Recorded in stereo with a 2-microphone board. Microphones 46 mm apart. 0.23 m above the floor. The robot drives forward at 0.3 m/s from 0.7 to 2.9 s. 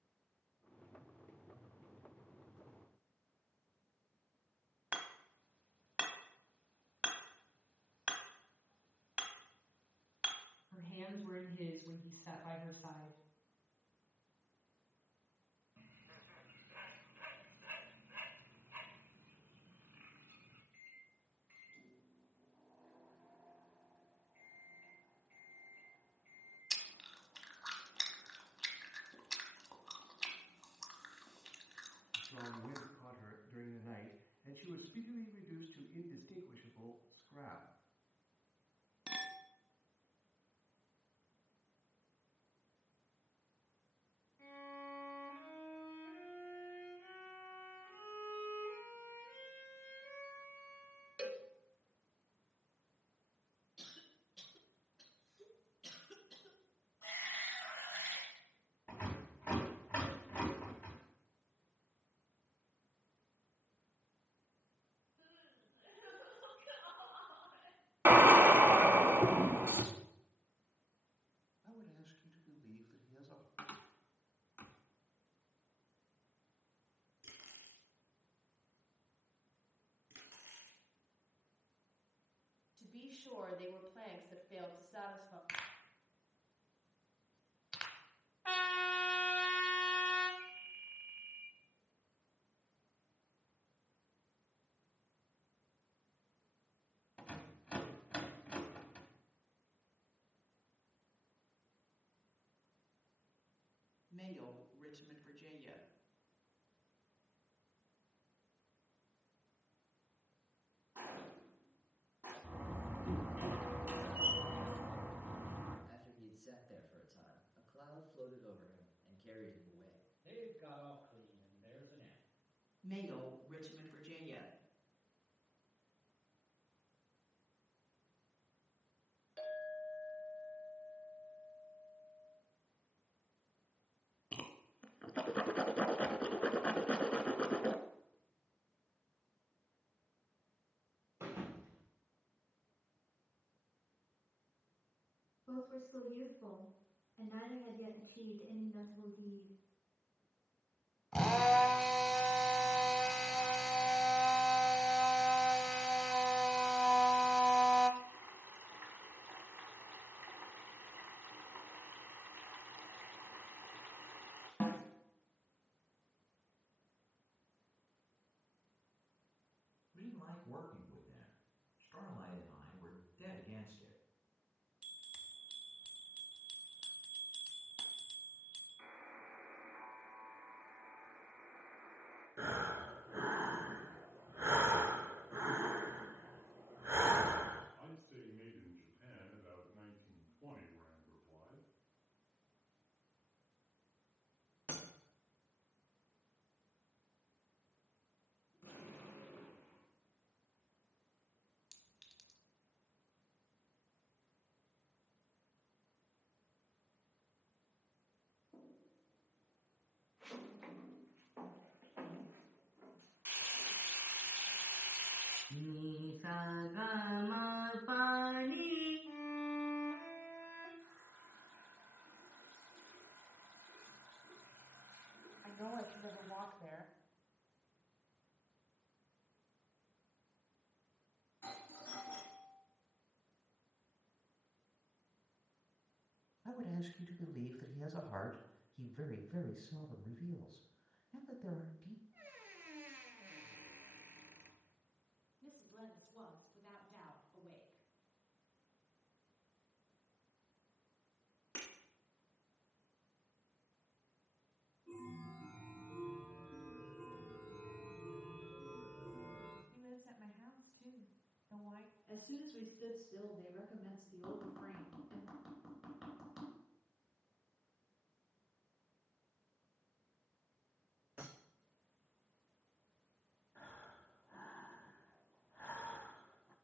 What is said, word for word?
Her hands were in his when he sat by her side. Strong wind caught her during the night, and she was speedily reduced to indistinguishable scrap. To be sure, they were planks that failed to satisfy. Mayo, Richmond, Virginia. Sat there for a time. A cloud floated over him and carried him away. They've got off clean, and there's an end. Mayo, Richmond, Virginia. Both were still youthful, and neither had yet achieved any notable deed. We didn't like working with them. Starlight and I were dead against it. I'd say made in Japan about nineteen twenty, Rand replied. Ni sa ga ma pa ni. I know I should never walk there. I would ask you to believe that he has a heart he very, very seldom reveals, and that there are deep. Missus Lennox was, without doubt, awake. He lives at my house, too. The white. As soon as we stood still, they recommenced the old refrain. And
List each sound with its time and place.
4.9 s hammering: 30° right (ahead or behind), 0.9 m
10.7 s a woman speaking: 50° left (ahead or behind), 1.9 m
15.8 s a bird: 50° right (ahead or behind), 0.8 m
20.7 s a microwave: 35° right (ahead or behind), 0.9 m
26.7 s chewing: 10° right (ahead or behind), 0.9 m
32.1 s a man speaking: 50° left (ahead or behind), 1.3 m
39.1 s a clink: 30° right (ahead or behind), 0.7 m
44.4 s a violin: 65° left (ahead or behind), 2.5 m
51.2 s a cowbell: 30° right (ahead or behind), 0.5 m
53.8 s a cough: 5° left (ahead or behind), 2.5 m
57.0 s a shout: 65° left (ahead or behind), 3 m
58.9 s a rattle: 35° left (ahead or behind), 3.5 m
65.2 s crying: 45° right (ahead or behind), 4 m
68.0 s a drill: 60° right (ahead or behind), 0.7 m
71.6 s a man speaking: 15° left (ahead or behind), 1.1 m
73.6 s a cupboard door: 35° left (ahead or behind), 0.6 m
77.2 s cutlery clinking: 65° right (ahead or behind), 1.6 m
82.8 s a woman speaking: 20° left (ahead or behind), 1.4 m
85.5 s a pop: 20° left (ahead or behind), 1.1 m
88.5 s a trumpet: 25° left (ahead or behind), 0.8 m
90.4 s a ringtone: 30° left (ahead or behind), 1.0 m
97.2 s a rattle: 30° left (ahead or behind), 0.7 m
104.1 s a woman speaking: 15° left (ahead or behind), 1.4 m
111.0 s a gunshot: 60° right (ahead or behind), 3.5 m
112.4 s a door slam: 40° right (ahead or behind), 1.5 m
115.9 s a man speaking: 10° left (ahead or behind), 2.5 m
120.2 s a man speaking: 40° right (ahead or behind), 3.5 m
122.8 s a woman speaking: 5° left (ahead or behind), 2.5 m
129.4 s a clink: 30° left (ahead or behind), 1.7 m
134.3 s a whoosh: 30° left (ahead or behind), 0.5 m
141.2 s a thud: 80° right, 2.5 m
145.5 s a woman speaking: 60° left (ahead or behind), 2.5 m
151.1 s a drill: 15° left (ahead or behind), 0.9 m
158.0 s frying: 55° right (ahead or behind), 0.7 m
164.6 s a snare drum: 40° left (ahead or behind), 1.4 m
169.9 s a man speaking: 60° left (ahead or behind), 3 m
174.8 s a bell: 25° right (ahead or behind), 0.7 m
178.8 s a buzzer: 15° right (ahead or behind), 1.8 m
182.4 s breathing: 75° right (ahead or behind), 1.1 m
187.8 s a man speaking: 25° right (ahead or behind), 3 m
194.7 s breaking glass: 35° left (ahead or behind), 2 m
198.5 s an explosion: 55° left (ahead or behind), 2 m
201.7 s a clink: centre (ahead or behind), 1.0 m
208.5 s footsteps: 50° left (ahead or behind), 1.1 m; by 213.8 s 65° right (ahead or behind), 2.5 m
213.2 s frying: 50° right (ahead or behind), 2 m
215.5 s singing: 50° right (ahead or behind), 0.9 m
219.1 s a violin: 90° left, 1.7 m
220.8 s a running tap: 60° right (ahead or behind), 2.5 m
225.4 s a woman speaking: 15° left (ahead or behind), 1.0 m
231.4 s a doorbell: 60° left (ahead or behind), 2.5 m
236.4 s a man speaking: 20° left (ahead or behind), 1.0 m
242.1 s a squeak: 45° right (ahead or behind), 0.7 m
245.4 s a woman speaking: 25° left (ahead or behind), 2.5 m
251.6 s breaking glass: 50° left (ahead or behind), 1.6 m
254.9 s a chime: 35° left (ahead or behind), 2.5 m
259.7 s a woman speaking: 35° right (ahead or behind), 1.3 m
262.1 s a woman speaking: 45° left (ahead or behind), 2.5 m
264.2 s tapping: 10° right (ahead or behind), 3 m
271.2 s breaking glass: 50° right (ahead or behind), 3.5 m
273.6 s breathing: 40° left (ahead or behind), 0.6 m